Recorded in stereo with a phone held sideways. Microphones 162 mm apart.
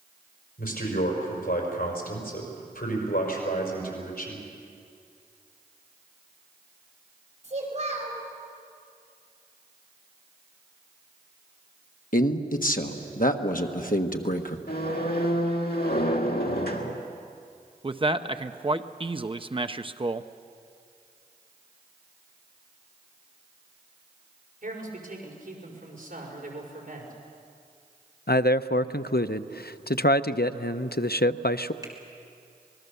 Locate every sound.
0.6 s a man speaking: 80° left, 5.5 m
7.4 s a child speaking: 50° right (ahead or behind), 5.5 m
12.1 s a man speaking: 60° left (ahead or behind), 1.2 m
14.7 s a squeak: 85° left, 1.8 m
17.8 s a man speaking: 35° right (ahead or behind), 0.7 m
24.6 s a man speaking: 65° right (ahead or behind), 5.5 m
28.3 s a man speaking: 85° left, 0.5 m
31.8 s a finger snap: 25° right (ahead or behind), 3 m